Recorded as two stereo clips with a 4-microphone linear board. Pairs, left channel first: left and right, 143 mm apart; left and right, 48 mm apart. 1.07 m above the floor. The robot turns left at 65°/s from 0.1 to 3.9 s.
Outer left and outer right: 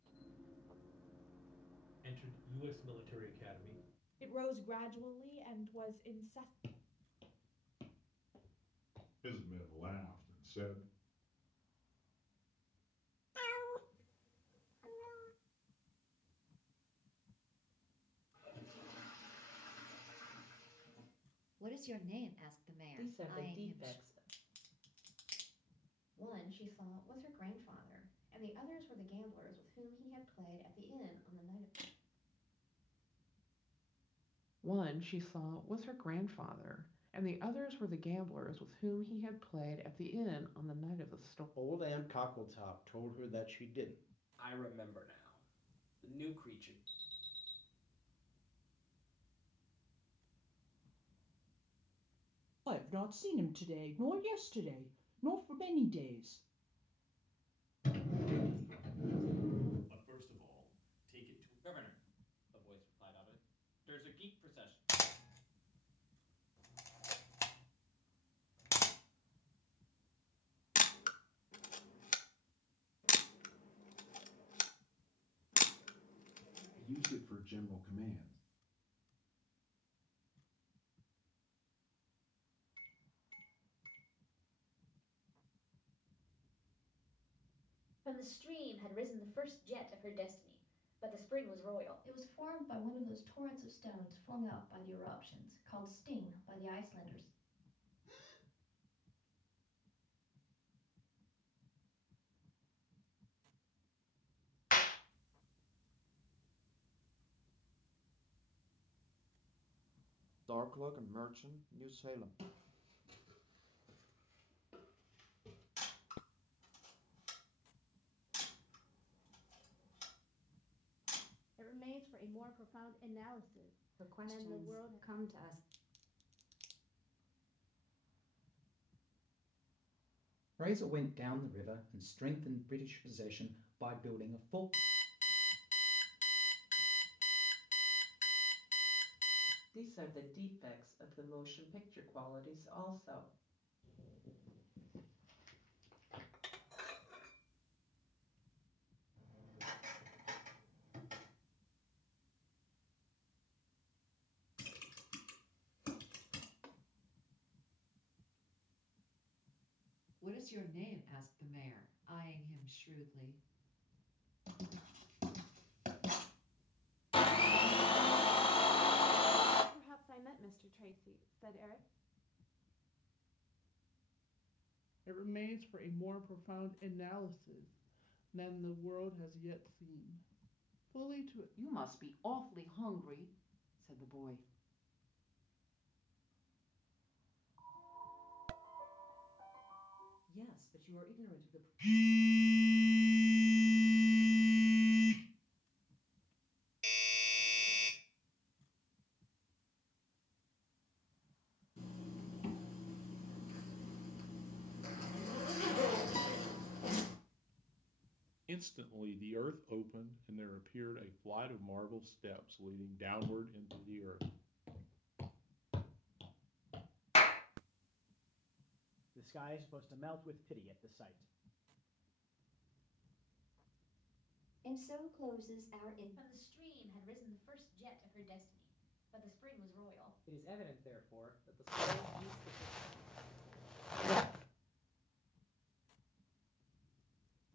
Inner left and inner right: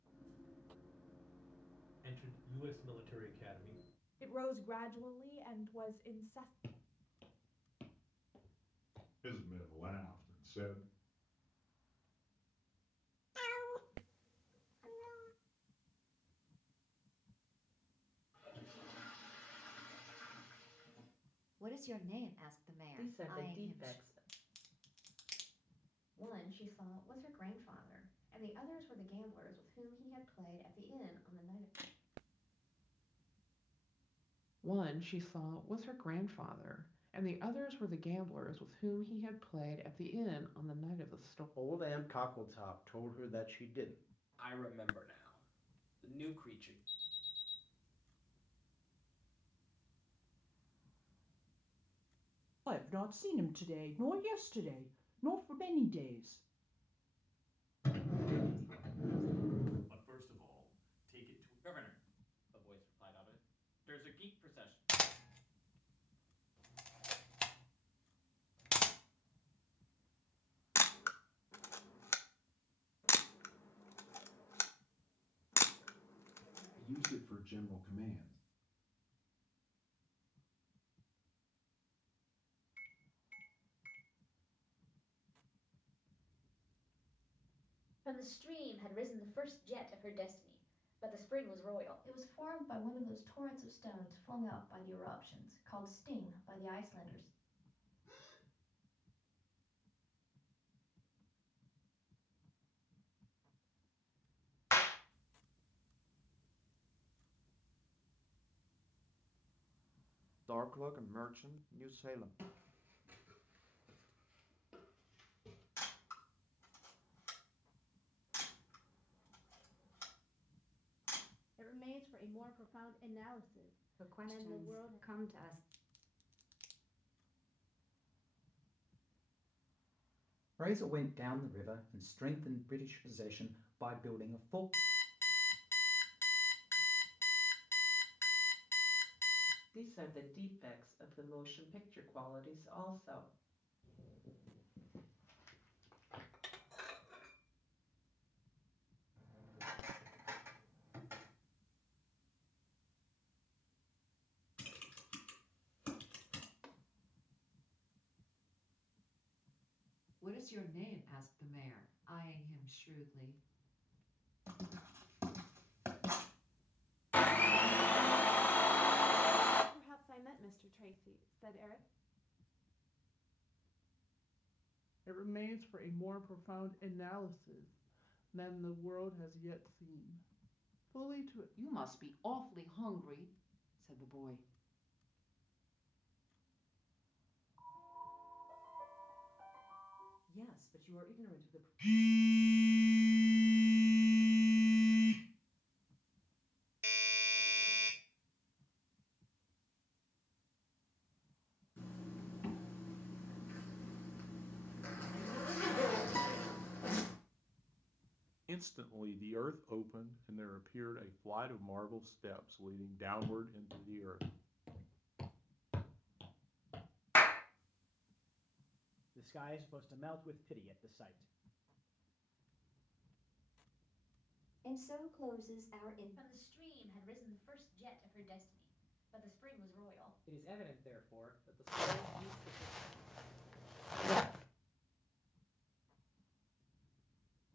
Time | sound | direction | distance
2.0 | a man speaking | 80° right | 3 m
4.2 | a woman speaking | 55° left (ahead or behind) | 0.9 m
6.6 | footsteps | 45° left (ahead or behind) | 1.6 m
9.2 | a man speaking | 45° left (ahead or behind) | 3 m
13.3 | a cat meowing | 15° left (ahead or behind) | 0.6 m
18.3 | a toilet flushing | 25° left (ahead or behind) | 4 m
21.6 | a woman speaking | 75° right (ahead or behind) | 1.1 m
23.0 | a woman speaking | 50° right (ahead or behind) | 1.6 m
24.3 | a crack | 10° left (ahead or behind) | 1.5 m
26.2 | a woman speaking | 60° left (ahead or behind) | 4 m
31.8 | a camera shutter | 65° right (ahead or behind) | 1.0 m
34.6 | a woman speaking | 5° left (ahead or behind) | 1.1 m
41.6 | a man speaking | 55° left (ahead or behind) | 1.1 m
44.4 | a man speaking | 25° left (ahead or behind) | 2.5 m
46.9 | an alarm | 45° left (ahead or behind) | 2.5 m
52.7 | a woman speaking | 40° right (ahead or behind) | 0.5 m
57.8 | a sliding door | 85° left | 3 m
59.9 | a man speaking | 70° right (ahead or behind) | 2 m
61.6 | a man speaking | 45° left (ahead or behind) | 2.5 m
64.9 | a camera shutter | 20° left (ahead or behind) | 0.8 m
70.8 | a camera shutter | 65° left (ahead or behind) | 0.5 m
76.8 | a man speaking | 10° left (ahead or behind) | 1.9 m
82.8 | a microwave | 35° right (ahead or behind) | 0.5 m
88.0 | a woman speaking | 30° left (ahead or behind) | 3.5 m
92.0 | a woman speaking | 70° left (ahead or behind) | 4 m
98.0 | a gasp | 55° left (ahead or behind) | 3.5 m
104.7 | a clap | 75° left (ahead or behind) | 1.0 m
110.5 | a man speaking | 40° right (ahead or behind) | 0.7 m
112.4 | footsteps | 45° right (ahead or behind) | 1.4 m
115.8 | a camera shutter | 55° left (ahead or behind) | 3.5 m
121.6 | a woman speaking | 5° left (ahead or behind) | 0.9 m
124.0 | a woman speaking | 30° right (ahead or behind) | 1.4 m
125.7 | a crack | 50° right (ahead or behind) | 0.7 m
130.6 | a man speaking | 85° right | 1.0 m
134.7 | an alarm clock | 60° left (ahead or behind) | 0.7 m
139.7 | a woman speaking | 30° left (ahead or behind) | 2 m
143.8 | footsteps | 55° left (ahead or behind) | 1.6 m
146.3 | dishes clattering | centre (ahead or behind) | 1.4 m
149.2 | dishes clattering | 60° right (ahead or behind) | 1.4 m
154.6 | typing on a keyboard | 30° left (ahead or behind) | 4 m
156.6 | tapping | 10° right (ahead or behind) | 1.4 m
160.2 | a woman speaking | 80° left | 3 m
164.5 | writing | 65° right (ahead or behind) | 1.8 m
167.1 | a blender | 40° left (ahead or behind) | 0.9 m
169.7 | a woman speaking | 5° left (ahead or behind) | 0.9 m
175.1 | a woman speaking | 70° left (ahead or behind) | 0.7 m
181.6 | a woman speaking | 10° left (ahead or behind) | 1.3 m
187.6 | a piano | 30° right (ahead or behind) | 1.1 m
190.3 | a woman speaking | 80° left | 1.2 m
191.8 | a phone buzzing | 20° left (ahead or behind) | 2.5 m
196.8 | a doorbell | 55° right (ahead or behind) | 1.9 m
201.8 | a zipper | 45° left (ahead or behind) | 3 m
206.2 | a guitar | 55° left (ahead or behind) | 2 m
208.5 | a man speaking | 75° right (ahead or behind) | 0.6 m
213.2 | footsteps | 55° right (ahead or behind) | 1.8 m
217.2 | a clap | 50° left (ahead or behind) | 0.9 m
219.2 | a man speaking | 10° right (ahead or behind) | 0.6 m
224.6 | a woman speaking | 70° left (ahead or behind) | 3.5 m
226.2 | a woman speaking | 35° left (ahead or behind) | 4 m
230.3 | a man speaking | 20° left (ahead or behind) | 1.1 m
231.7 | a zipper | 5° left (ahead or behind) | 0.7 m